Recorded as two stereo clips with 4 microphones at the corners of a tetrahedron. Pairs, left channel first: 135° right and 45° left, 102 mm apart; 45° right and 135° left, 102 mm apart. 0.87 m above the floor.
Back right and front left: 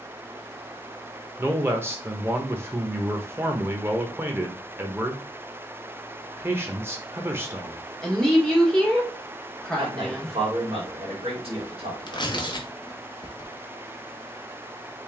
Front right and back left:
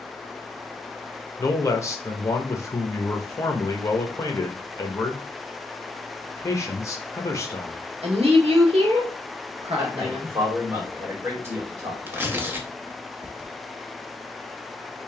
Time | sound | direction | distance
1.4 | a man speaking | 10° right | 0.9 m
8.0 | a woman speaking | 140° left | 1.4 m
9.8 | a man speaking | 70° left | 2 m
12.1 | tearing paper | 160° right | 0.8 m